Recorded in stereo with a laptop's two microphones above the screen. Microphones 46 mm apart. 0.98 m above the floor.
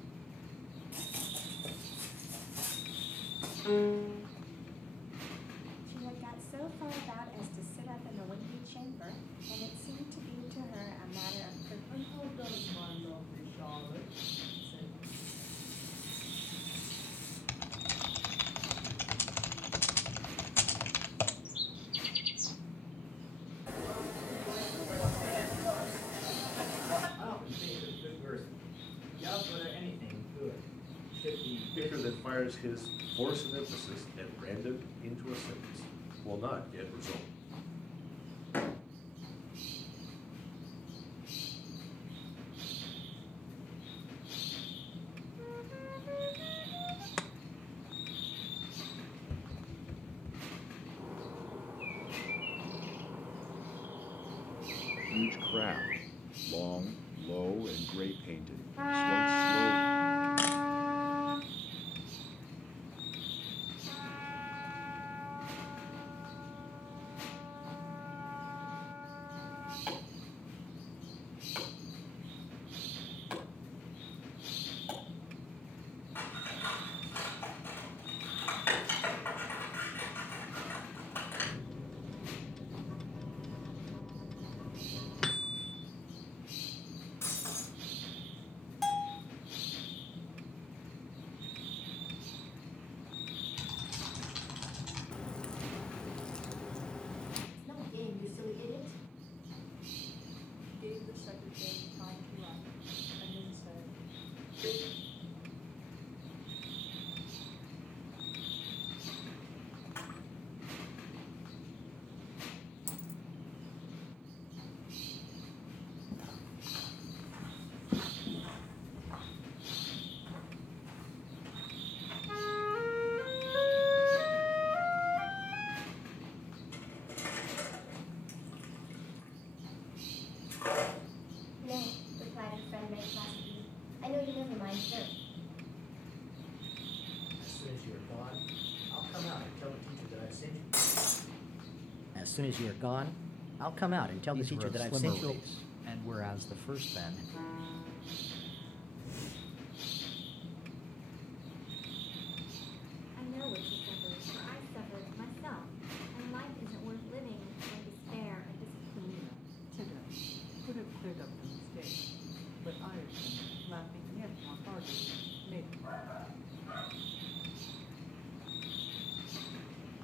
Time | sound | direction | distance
0.9 | running footsteps | 40° right (ahead or behind) | 1.2 m
3.6 | a piano | 70° left (ahead or behind) | 2.5 m
5.9 | a woman speaking | 65° right (ahead or behind) | 2.5 m
11.9 | a woman speaking | 50° left (ahead or behind) | 4 m
15.0 | a running tap | 35° left (ahead or behind) | 5.5 m
17.5 | typing on a keyboard | 60° left (ahead or behind) | 0.6 m
21.4 | a bird | 30° right (ahead or behind) | 1.1 m
23.7 | frying | 55° right (ahead or behind) | 2 m
27.2 | a man speaking | 5° right (ahead or behind) | 5 m
31.8 | a man speaking | 5° right (ahead or behind) | 1.9 m
38.5 | a door slam | 50° left (ahead or behind) | 2.5 m
45.4 | a flute | 30° right (ahead or behind) | 0.5 m
47.2 | chopping | 5° left (ahead or behind) | 0.6 m
49.3 | tapping | 75° left (ahead or behind) | 2 m
51.0 | a bird | 55° right (ahead or behind) | 3 m
55.0 | a man speaking | 25° left (ahead or behind) | 0.8 m
58.8 | a trumpet | 20° right (ahead or behind) | 1.0 m
60.4 | a camera shutter | 60° left (ahead or behind) | 1.1 m
63.9 | a trumpet | 80° right | 3 m
69.9 | chopping | 25° right (ahead or behind) | 5 m
76.2 | scissors | 50° left (ahead or behind) | 7 m
81.4 | a microwave | 10° left (ahead or behind) | 0.7 m
87.2 | breaking glass | 80° left | 5.5 m
88.8 | a bell | centre (ahead or behind) | 0.9 m
93.6 | typing on a keyboard | 15° right (ahead or behind) | 2.5 m
95.1 | a crack | 20° left (ahead or behind) | 0.7 m
97.6 | a woman speaking | 50° left (ahead or behind) | 6 m
100.7 | a woman speaking | 60° right (ahead or behind) | 3 m
104.6 | a cowbell | 55° right (ahead or behind) | 4 m
110.0 | a camera shutter | 65° left (ahead or behind) | 5 m
112.9 | a dropped coin | 65° right (ahead or behind) | 0.9 m
116.1 | footsteps | 30° right (ahead or behind) | 2 m
122.3 | a flute | 25° right (ahead or behind) | 1.6 m
126.7 | cutlery clinking | 60° left (ahead or behind) | 1.1 m
131.6 | a woman speaking | 55° right (ahead or behind) | 5.5 m
137.4 | a man speaking | 70° left (ahead or behind) | 6 m
140.7 | breaking glass | 65° left (ahead or behind) | 3 m
142.2 | a man speaking | 40° right (ahead or behind) | 0.5 m
144.3 | a man speaking | 35° right (ahead or behind) | 0.7 m
147.3 | a piano | 40° left (ahead or behind) | 5.5 m
148.9 | a whoosh | 80° left | 3.5 m
153.1 | a woman speaking | 50° left (ahead or behind) | 1.5 m
158.9 | a woman speaking | 40° right (ahead or behind) | 1.4 m
165.8 | a shout | 50° left (ahead or behind) | 5.5 m